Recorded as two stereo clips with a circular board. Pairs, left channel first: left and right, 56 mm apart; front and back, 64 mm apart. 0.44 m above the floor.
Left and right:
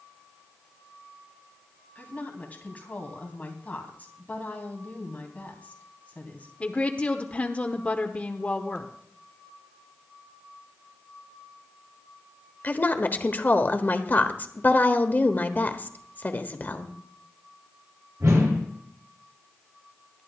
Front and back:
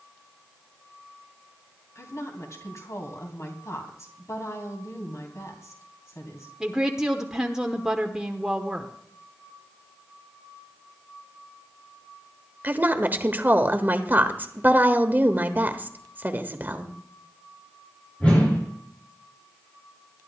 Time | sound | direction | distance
1.9 | a woman speaking | 30° left | 3 m
6.6 | a woman speaking | 115° left | 0.8 m
12.6 | a woman speaking | 135° left | 1.2 m
18.2 | a whoosh | 70° right | 6.5 m